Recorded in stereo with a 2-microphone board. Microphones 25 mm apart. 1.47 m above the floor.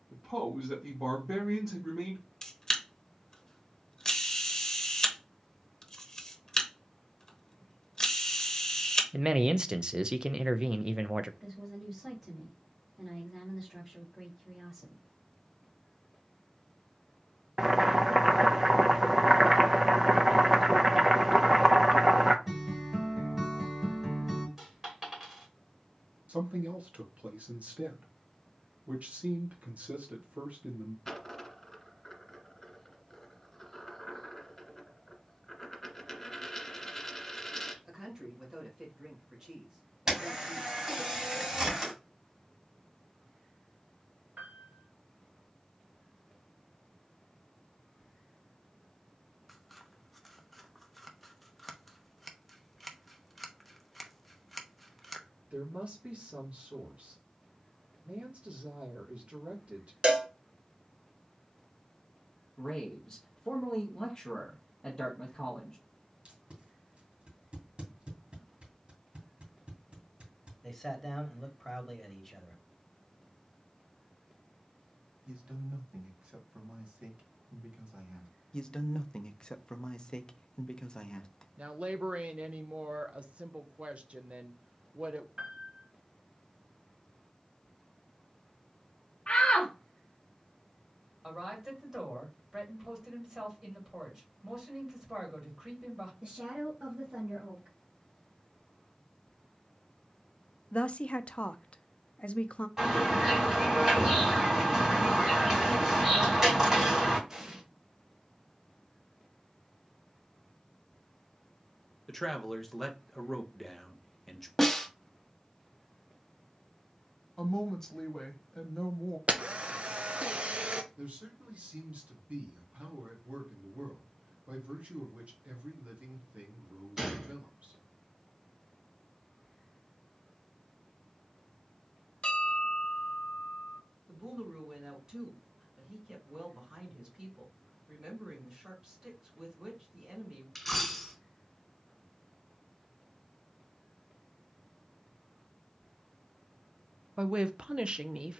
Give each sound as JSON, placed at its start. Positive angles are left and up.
{"t": 0.1, "sound": "a man speaking", "side_deg": -15, "distance_m": 2.0}
{"t": 2.4, "sound": "a camera shutter", "side_deg": 20, "distance_m": 1.1}
{"t": 9.1, "sound": "a man speaking", "side_deg": -35, "distance_m": 0.6}
{"t": 11.4, "sound": "a woman speaking", "side_deg": -10, "distance_m": 2.5}
{"t": 17.6, "sound": "boiling", "side_deg": -25, "distance_m": 0.7}
{"t": 22.5, "sound": "a guitar", "side_deg": -5, "distance_m": 1.5}
{"t": 24.6, "sound": "a dropped coin", "side_deg": -15, "distance_m": 3.0}
{"t": 26.3, "sound": "a man speaking", "side_deg": -75, "distance_m": 1.3}
{"t": 31.1, "sound": "a dropped coin", "side_deg": 10, "distance_m": 1.7}
{"t": 37.9, "sound": "a man speaking", "side_deg": -20, "distance_m": 2.0}
{"t": 40.1, "sound": "a camera shutter", "side_deg": -20, "distance_m": 3.5}
{"t": 44.4, "sound": "a piano", "side_deg": -85, "distance_m": 3.0}
{"t": 49.5, "sound": "scissors", "side_deg": 0, "distance_m": 0.8}
{"t": 55.4, "sound": "a woman speaking", "side_deg": -60, "distance_m": 2.0}
{"t": 60.0, "sound": "a cowbell", "side_deg": -50, "distance_m": 1.2}
{"t": 62.6, "sound": "a man speaking", "side_deg": 15, "distance_m": 1.5}
{"t": 66.2, "sound": "tape being pulled", "side_deg": -50, "distance_m": 2.5}
{"t": 70.6, "sound": "a man speaking", "side_deg": 0, "distance_m": 1.6}
{"t": 75.2, "sound": "a man speaking", "side_deg": -60, "distance_m": 2.0}
{"t": 78.5, "sound": "a man speaking", "side_deg": 35, "distance_m": 0.8}
{"t": 81.6, "sound": "a woman speaking", "side_deg": -60, "distance_m": 0.7}
{"t": 85.4, "sound": "a piano", "side_deg": -55, "distance_m": 2.0}
{"t": 89.3, "sound": "a shout", "side_deg": 50, "distance_m": 0.8}
{"t": 91.2, "sound": "a man speaking", "side_deg": -20, "distance_m": 3.0}
{"t": 96.2, "sound": "a woman speaking", "side_deg": -55, "distance_m": 1.8}
{"t": 100.7, "sound": "a woman speaking", "side_deg": 55, "distance_m": 0.5}
{"t": 102.8, "sound": "a bird", "side_deg": -20, "distance_m": 3.5}
{"t": 107.3, "sound": "an explosion", "side_deg": -25, "distance_m": 1.2}
{"t": 112.1, "sound": "a man speaking", "side_deg": 10, "distance_m": 1.0}
{"t": 114.6, "sound": "a snare drum", "side_deg": 5, "distance_m": 0.8}
{"t": 117.4, "sound": "a woman speaking", "side_deg": 20, "distance_m": 1.2}
{"t": 119.3, "sound": "a camera shutter", "side_deg": -65, "distance_m": 0.7}
{"t": 121.0, "sound": "a man speaking", "side_deg": -65, "distance_m": 1.7}
{"t": 127.0, "sound": "a gunshot", "side_deg": -5, "distance_m": 3.0}
{"t": 132.2, "sound": "a bell", "side_deg": 55, "distance_m": 1.4}
{"t": 134.1, "sound": "a woman speaking", "side_deg": -25, "distance_m": 3.5}
{"t": 140.6, "sound": "a dropped coin", "side_deg": 0, "distance_m": 2.0}
{"t": 147.2, "sound": "a woman speaking", "side_deg": -40, "distance_m": 0.5}